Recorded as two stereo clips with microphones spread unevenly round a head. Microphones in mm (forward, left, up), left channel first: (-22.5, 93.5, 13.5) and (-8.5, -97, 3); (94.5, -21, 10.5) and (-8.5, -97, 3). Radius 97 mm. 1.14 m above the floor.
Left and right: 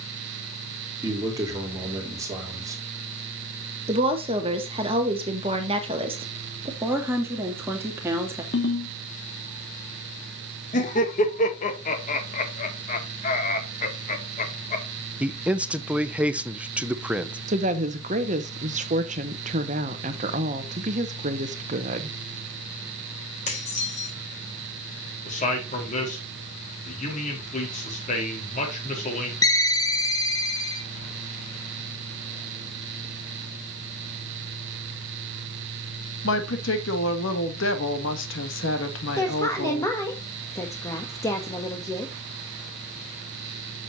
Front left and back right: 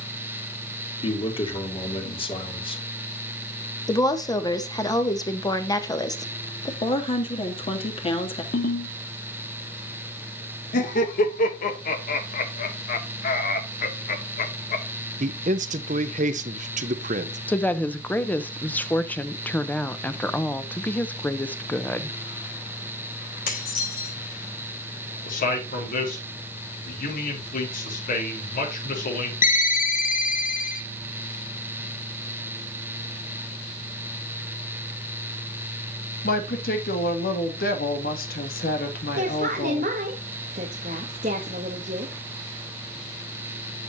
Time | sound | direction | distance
1.0 | a man speaking | 10° right | 3 m
3.9 | a woman speaking | 25° right | 1.7 m
6.8 | a woman speaking | 10° right | 2.5 m
8.5 | a ringtone | 55° left | 1.8 m
10.7 | laughter | 40° left | 1.9 m
15.2 | a man speaking | 170° right | 0.5 m
17.5 | a woman speaking | 40° right | 1.1 m
23.5 | dishes clattering | 35° left | 3.5 m
25.2 | a man speaking | 40° left | 3.5 m
29.4 | a ringtone | 20° left | 1.2 m
36.2 | a woman speaking | 65° left | 1.7 m
39.2 | a woman speaking | 170° left | 1.2 m